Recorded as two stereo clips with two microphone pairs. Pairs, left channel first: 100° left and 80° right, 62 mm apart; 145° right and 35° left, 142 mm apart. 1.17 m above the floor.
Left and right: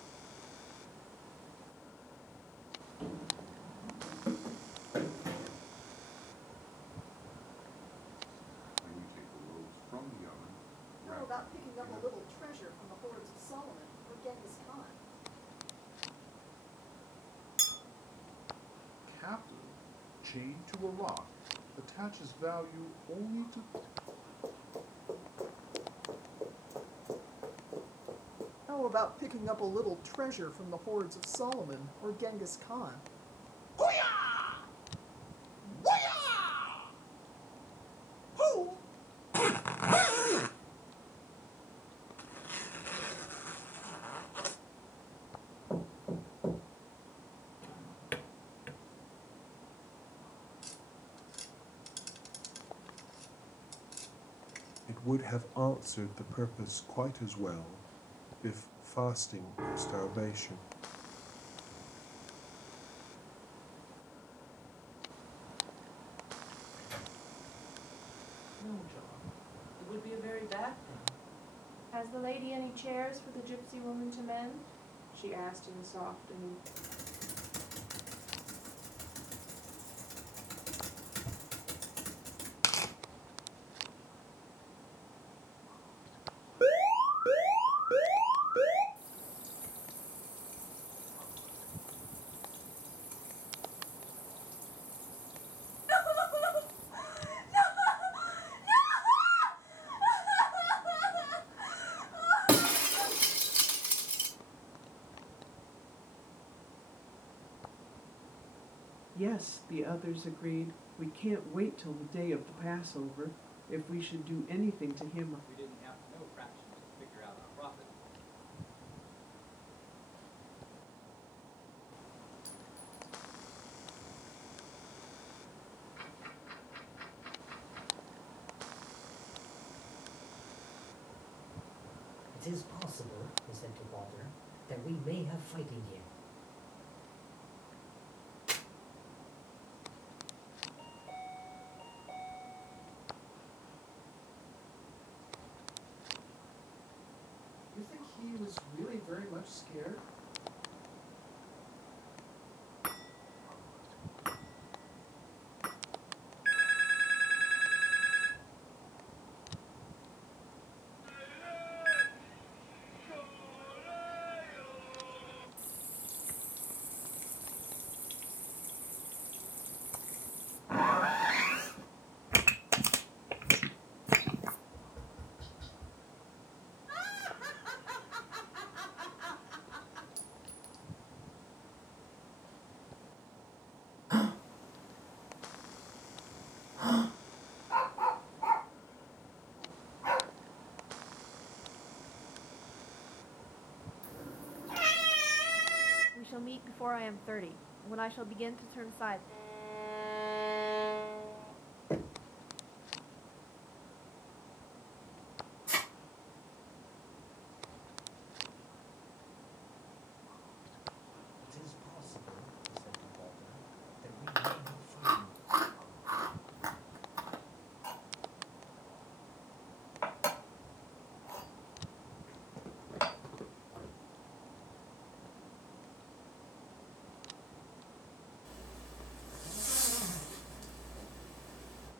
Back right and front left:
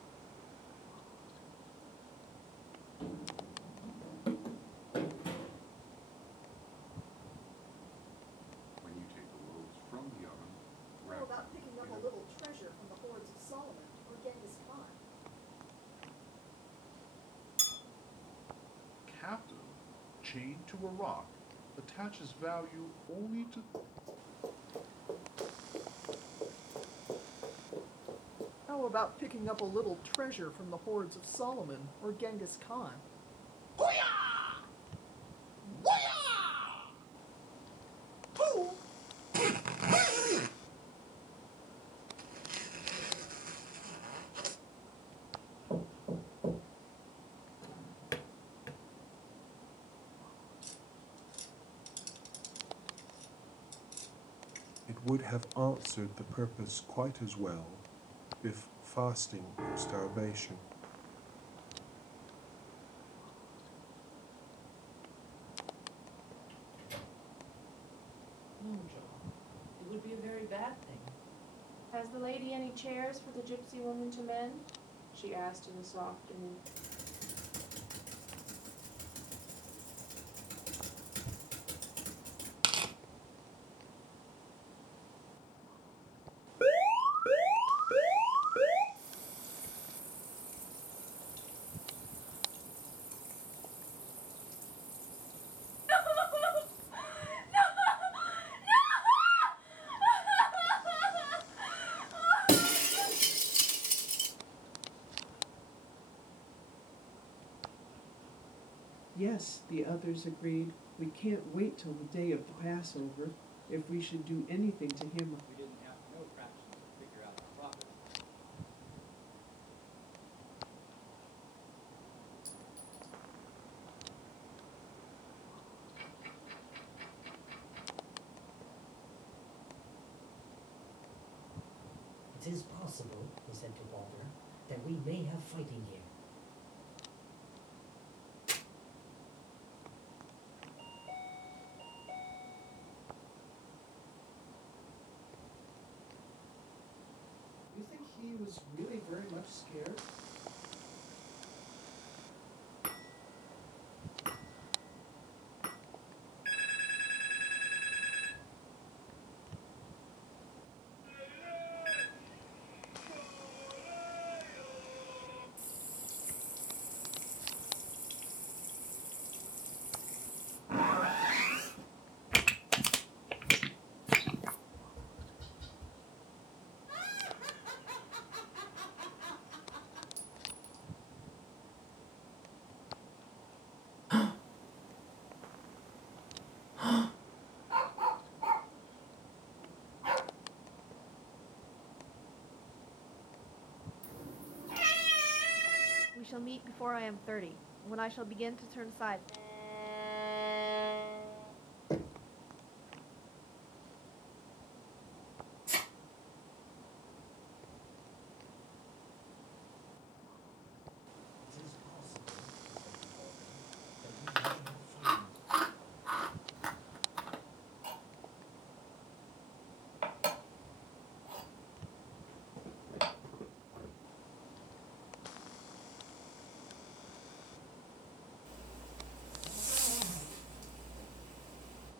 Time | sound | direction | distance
3.0 | running footsteps | 145° right | 1.4 m
8.8 | a man speaking | 40° right | 2.5 m
11.1 | a woman speaking | 5° left | 3.5 m
17.6 | a bell | 5° left | 2.5 m
19.1 | a man speaking | 60° right | 1.6 m
23.7 | running footsteps | 25° right | 3 m
28.7 | a woman speaking | 70° right | 1.0 m
33.8 | a shout | 90° left | 1.5 m
39.3 | a zipper | 40° left | 0.6 m
45.7 | knocking | 10° left | 4 m
47.6 | a drawer | 155° left | 0.6 m
50.6 | tapping | 170° right | 1.9 m
54.9 | a man speaking | 105° left | 0.8 m
59.6 | a piano | 50° right | 0.7 m
66.5 | a microwave | 20° left | 5.5 m
68.6 | a woman speaking | 35° left | 6 m
71.9 | a woman speaking | 30° right | 2.5 m
76.7 | typing on a keyboard | 15° left | 5 m
82.6 | tearing paper | 90° left | 0.7 m
86.6 | an alarm | 70° right | 1.6 m
89.0 | a running tap | 145° right | 2 m
95.9 | a scream | 140° left | 0.8 m
102.5 | breaking glass | 140° right | 2.5 m
109.2 | a woman speaking | 140° right | 1.3 m
115.5 | a man speaking | 25° left | 2.5 m
122.5 | a clink | 55° left | 4 m
126.0 | ticking | 35° left | 4.5 m
132.3 | a man speaking | 40° left | 5.5 m
138.5 | crumpling | 150° right | 1.9 m
140.8 | a chime | 25° left | 6 m
147.7 | a man speaking | 10° left | 4.5 m
152.8 | a chime | 10° left | 4.5 m
156.4 | a phone ringing | 10° left | 4 m
161.0 | singing | 20° left | 1.0 m
165.6 | a running tap | 135° right | 0.7 m
170.7 | a zipper | 30° left | 2 m
172.3 | a pop | 60° right | 0.6 m
174.7 | tapping | 20° left | 4.5 m
176.9 | laughter | 25° left | 5.5 m
180.2 | a clink | straight ahead | 1.4 m
184.1 | a gasp | 55° right | 2.5 m
187.7 | a dog barking | 75° left | 2 m
194.0 | a cat meowing | 30° left | 6 m
196.2 | a woman speaking | 145° left | 0.6 m
199.3 | a violin | 15° left | 4.5 m
201.9 | knocking | 155° left | 1.1 m
205.7 | a thud | 30° left | 5 m
211.4 | a man speaking | 5° left | 4 m
214.3 | chewing | 55° right | 1.2 m
217.8 | cutlery clinking | 55° left | 2.5 m
222.3 | footsteps | 20° left | 4 m
228.4 | a zipper | 20° left | 3 m